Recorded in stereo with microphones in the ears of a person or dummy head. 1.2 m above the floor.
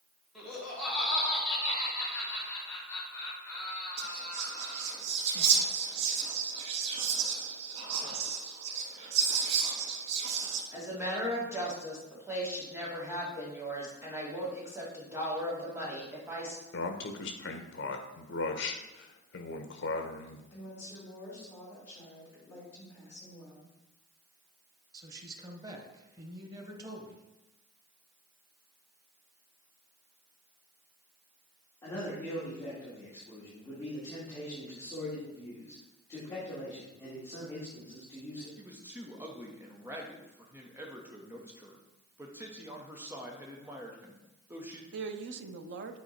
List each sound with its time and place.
0.3 s laughter: 5° right (ahead or behind), 2.5 m; by 4.9 s 20° left (ahead or behind), 5 m
4.0 s whispering: 40° right (ahead or behind), 2 m
10.7 s a woman speaking: 15° right (ahead or behind), 2 m
16.7 s a man speaking: 60° left (ahead or behind), 1.0 m
20.5 s a woman speaking: 15° left (ahead or behind), 3.5 m
24.9 s a man speaking: 25° right (ahead or behind), 1.1 m
31.8 s a man speaking: 15° left (ahead or behind), 2.5 m
38.6 s a man speaking: 10° right (ahead or behind), 0.8 m
44.9 s a woman speaking: 70° right (ahead or behind), 0.7 m